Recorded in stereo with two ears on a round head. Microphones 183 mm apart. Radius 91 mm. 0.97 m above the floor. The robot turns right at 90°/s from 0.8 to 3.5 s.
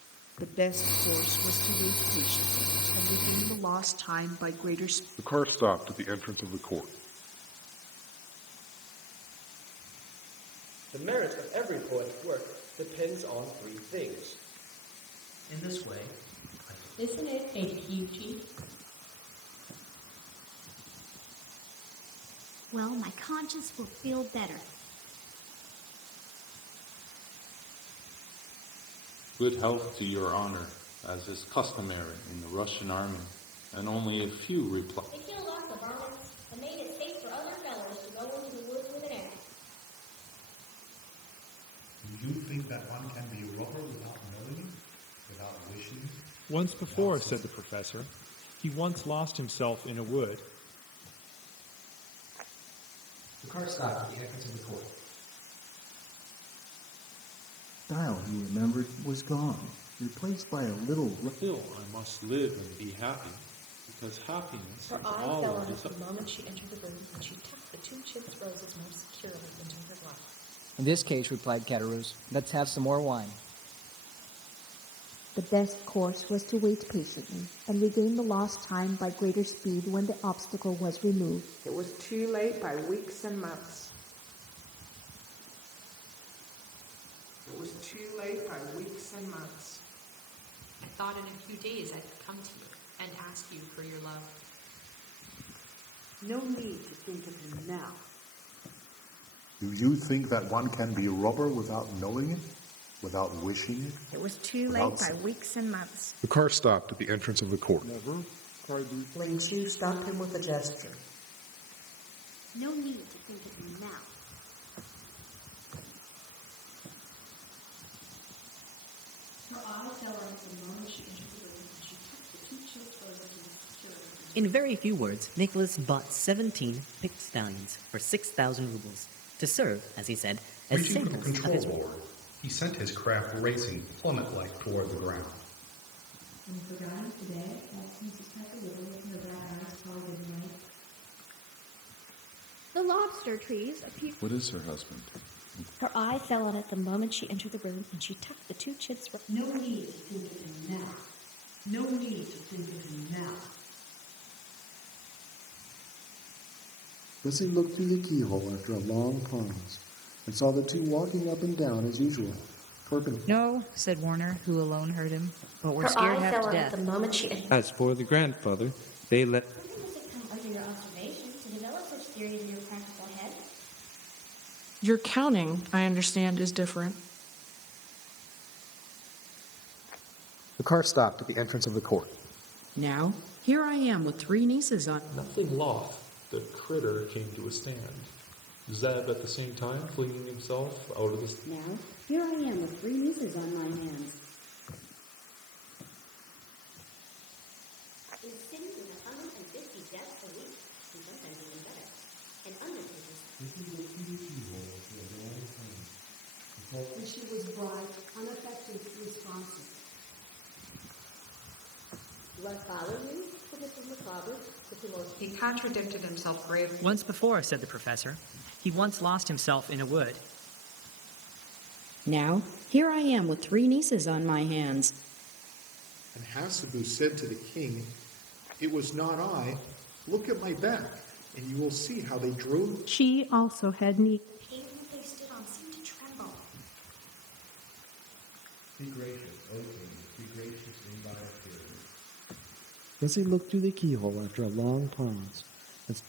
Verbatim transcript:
The best course was to wait patiently and regain the lost time by greater speed. The car stopped at the entrance of the court. The merit of every poetic work depends on three things. In this way, isn't it a cheat sheet? Well, my conscience will feel better. Good health to your honor, as is customary in the Russian army, and only a few reply. They killed off the varmints and made it safe for other fellows to go into the woods with an axe. Do you think that one can be a robber without knowing, without wishing? Once before, said the professor, he once lost himself in a wood. The car stopped at the entrance of the court. The style he remembered was gone, replaced by a little... Still, I must live and be happy, because happiness her is all... Her eye fell on it the moment she entered the room, and she tucked the two chintz roses more securely into her glove. In this case, replied Caderousse, let's have some more wine. The best course was to wait patiently and regain the lost time by greater speed when the obstacle was removed. It was too late by weeks and months. It was too late by weeks and months. I thought in a few days I could come to you and ask you for your love. No need to think of him now. Do you think that one can be a robber without knowing it? Without wishing it? It was too late by weeks and months. The car stopped at the entrance of the court. Never, cried the... Ling Chu stopped him with a gesture. No need to think of him now. Her eye fell on the moment she entered the room, and she took the two chintz roses to the security. In very few words, Nicholas bought seventeen picked stallions for six thousand rubles to serve, as he said, as samples of his war. He sent his craft racing plummet-like toward the ground. The lobster trees appeared. What is her husband? Her eye fell on it the moment she entered the room, and she tucked the two chintz. No need to think of him now. No need to think of him now. Lizzie looked through the keyhole after a long pause and saw the two walking up and down as usual. Turpin. No, said Warner, who alone heard him, but we're her scared half to death. The moment she entered. As for the grandfather, they let... When does it come under your observation to develop such theories in your practical head? Your counting, I understand, is different. The car stopped at the entrance of the court. Now, here I am with three nieces on... Nothing loth, the critter came to a stand. Zeb at the same time flinging himself out of the... Now, here I am with three nieces on my hands. Is sitting in one hundred fifty deaths a week, and sometimes even better. And undertakers... And she was bright, unaffected, responsive. Do I follow you? He contradicted himself gravely. Once before, said the professor, he once lost himself in a wood. Now, here I am with three nieces on my hands. And Hassebu said to the king, it was not I. Look at my back, and you will see how they drew. She also had knee. The pavement they stood on seemed to tremble. Be gracious, O king, be gracious in thy appearance. Lizzie looked through the keyhole after a long pause.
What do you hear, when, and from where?
0.4 s a woman speaking: 40° left, 1.6 m; by 5.1 s 75° right, 1.6 m
5.2 s a man speaking: 5° left (ahead or behind), 1.1 m
10.9 s a man speaking: 35° right (ahead or behind), 4 m
15.5 s a man speaking: 60° left (ahead or behind), 5 m
17.0 s a woman speaking: 25° left (ahead or behind), 5.5 m
22.7 s a woman speaking: 60° right (ahead or behind), 1.4 m
29.4 s a man speaking: 25° left (ahead or behind), 2 m
35.1 s a woman speaking: 30° left (ahead or behind), 6 m
42.0 s a man speaking: 45° left (ahead or behind), 5.5 m
46.5 s a man speaking: 30° left (ahead or behind), 0.8 m
53.4 s a man speaking: 25° left (ahead or behind), 8 m
57.9 s a man speaking: 20° left (ahead or behind), 1.5 m
61.4 s a man speaking: 30° right (ahead or behind), 1.9 m
64.9 s a woman speaking: 25° right (ahead or behind), 4 m
70.8 s a man speaking: 20° right (ahead or behind), 0.6 m
75.4 s a woman speaking: 20° left (ahead or behind), 0.9 m
81.7 s a woman speaking: centre (ahead or behind), 2.5 m
87.5 s a woman speaking: centre (ahead or behind), 9 m
90.8 s a woman speaking: 85° right, 4 m
96.2 s a woman speaking: 10° right (ahead or behind), 3 m
99.6 s a man speaking: 15° left (ahead or behind), 1.8 m
104.1 s a woman speaking: 55° right (ahead or behind), 1.3 m
106.2 s a man speaking: 45° right (ahead or behind), 0.6 m
107.8 s a man speaking: 35° left (ahead or behind), 1.3 m
109.2 s a woman speaking: 15° left (ahead or behind), 4 m
112.5 s a woman speaking: 75° left (ahead or behind), 2 m
119.5 s a woman speaking: 30° left (ahead or behind), 9 m
124.4 s a man speaking: 40° right (ahead or behind), 0.7 m
130.7 s a man speaking: 50° left (ahead or behind), 3.5 m
136.5 s a woman speaking: 40° left (ahead or behind), 9.5 m
142.8 s a woman speaking: 40° right (ahead or behind), 0.8 m
144.2 s a man speaking: 25° left (ahead or behind), 1.6 m
145.8 s a woman speaking: 30° left (ahead or behind), 1.0 m
149.3 s a woman speaking: 35° left (ahead or behind), 8.5 m
151.7 s a woman speaking: 55° left (ahead or behind), 6.5 m
157.2 s a man speaking: 20° left (ahead or behind), 2.0 m
163.3 s a woman speaking: 40° right (ahead or behind), 0.6 m
165.8 s a woman speaking: centre (ahead or behind), 5 m
167.5 s a man speaking: 35° left (ahead or behind), 0.6 m
169.5 s a woman speaking: 35° right (ahead or behind), 6.5 m
174.8 s a woman speaking: centre (ahead or behind), 0.9 m
180.6 s a man speaking: 20° left (ahead or behind), 0.8 m
182.8 s a woman speaking: 60° right (ahead or behind), 1.2 m
185.1 s a man speaking: 25° left (ahead or behind), 3 m
191.4 s a woman speaking: 40° left (ahead or behind), 1.8 m
198.2 s a woman speaking: 35° left (ahead or behind), 4 m
203.4 s a man speaking: 35° left (ahead or behind), 4.5 m
206.9 s a woman speaking: 25° right (ahead or behind), 6.5 m
212.4 s a woman speaking: 20° left (ahead or behind), 2.5 m
215.2 s a woman speaking: 85° left, 3.5 m
216.8 s a man speaking: 70° right (ahead or behind), 0.7 m
222.1 s a woman speaking: 35° right (ahead or behind), 1.1 m
226.2 s a man speaking: 40° right (ahead or behind), 2.5 m
232.9 s a woman speaking: 65° left (ahead or behind), 0.5 m
234.3 s a woman speaking: 65° right (ahead or behind), 4.5 m
238.8 s a man speaking: 50° left (ahead or behind), 4 m
243.0 s a man speaking: 35° right (ahead or behind), 0.7 m